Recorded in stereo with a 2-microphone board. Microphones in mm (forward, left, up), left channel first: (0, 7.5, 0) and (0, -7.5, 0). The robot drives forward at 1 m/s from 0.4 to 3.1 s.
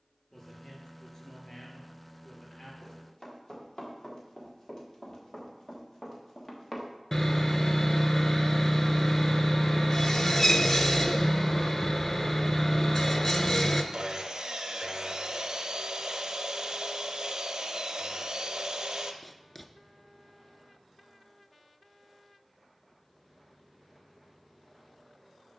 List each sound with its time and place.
0.3 s a man speaking: 35° left (ahead or behind), 2.5 m; by 2.7 s 40° left (ahead or behind), 2.5 m
2.8 s running footsteps: 50° left (ahead or behind), 4 m; by 7.0 s 20° left (ahead or behind), 2.5 m
7.1 s sawing: 35° left (ahead or behind), 0.7 m
13.9 s sawing: 70° right (ahead or behind), 0.9 m
19.2 s writing: 10° left (ahead or behind), 0.5 m